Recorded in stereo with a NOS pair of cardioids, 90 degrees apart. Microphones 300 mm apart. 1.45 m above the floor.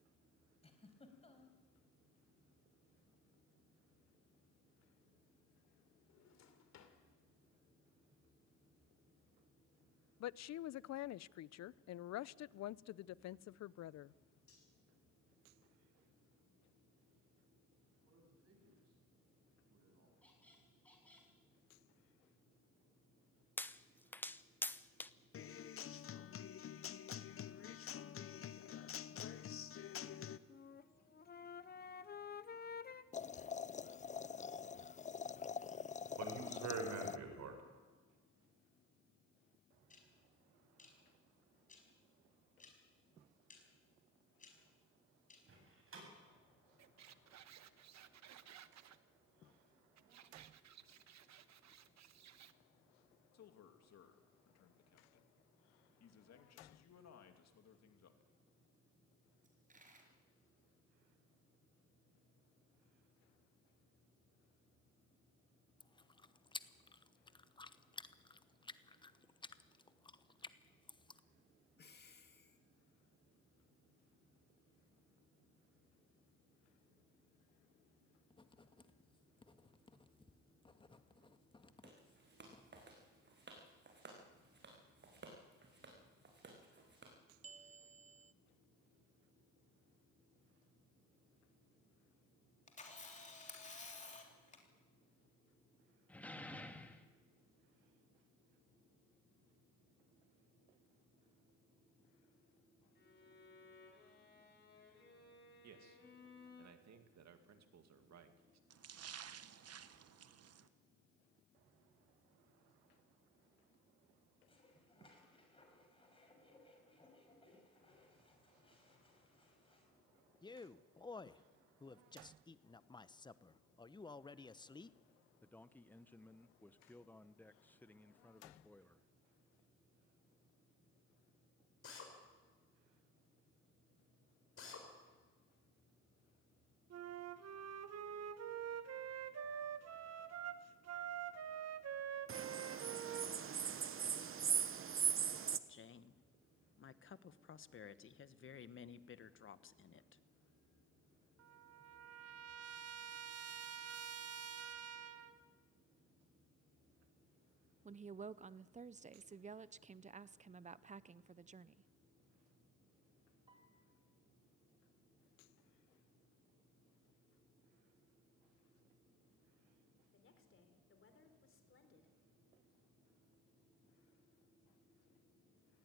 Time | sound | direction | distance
0.6 | a giggle | 20° left | 3.5 m
6.1 | a drawer | 65° left | 2.5 m
10.2 | a woman speaking | 65° left | 0.6 m
14.5 | cutlery clinking | 50° left | 8 m
18.0 | a man speaking | 50° right | 8.5 m
20.2 | a squeak | 5° left | 6 m
23.6 | a pop | 5° left | 0.8 m
25.3 | a guitar | 45° left | 0.9 m
30.5 | a flute | 35° left | 0.9 m
33.1 | boiling | 25° left | 0.6 m
36.2 | a man speaking | 70° right | 5.5 m
39.9 | ticking | 25° left | 5.5 m
45.5 | a door slam | 45° right | 8.5 m
46.8 | a squeak | 70° right | 1.1 m
53.3 | a man speaking | 60° left | 2.5 m
59.4 | a dropped coin | 25° right | 5 m
65.8 | chewing | 15° left | 1.0 m
71.8 | breathing | 35° left | 2 m
78.3 | writing | 15° left | 1.6 m
81.8 | footsteps | 35° right | 6 m
87.4 | a bell | 20° right | 0.6 m
92.7 | a camera shutter | 25° left | 4 m
96.1 | a door slam | 5° left | 1.8 m
103.0 | a violin | 35° left | 7.5 m
105.6 | a man speaking | 65° right | 2.5 m
108.7 | a splash | 55° right | 1.1 m
114.5 | dishes clattering | 20° left | 6 m
120.4 | a man speaking | 15° left | 0.8 m
125.4 | a man speaking | 5° left | 1.0 m
131.8 | a drill | 45° left | 5.5 m
136.9 | a flute | 55° right | 1.3 m
142.3 | a bird | 45° right | 1.1 m
145.7 | a woman speaking | 40° left | 1.1 m
151.4 | a trumpet | 55° right | 1.3 m
157.8 | a woman speaking | 25° right | 0.7 m
163.5 | a piano | 15° right | 3.5 m
170.1 | a woman speaking | 45° left | 4 m